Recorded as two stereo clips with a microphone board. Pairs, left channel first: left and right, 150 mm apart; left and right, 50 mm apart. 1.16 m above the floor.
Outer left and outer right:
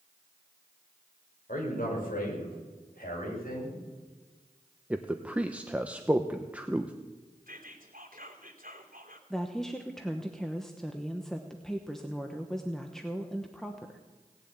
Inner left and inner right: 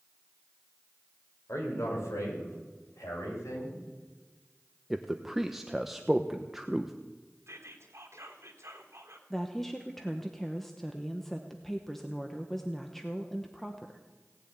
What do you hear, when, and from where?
1.5 s a man speaking: 65° left (ahead or behind), 5 m; by 3.8 s 75° left (ahead or behind), 7 m
4.9 s a man speaking: 10° right (ahead or behind), 0.7 m
7.5 s whispering: 65° right (ahead or behind), 3 m
9.3 s a woman speaking: 5° left (ahead or behind), 1.0 m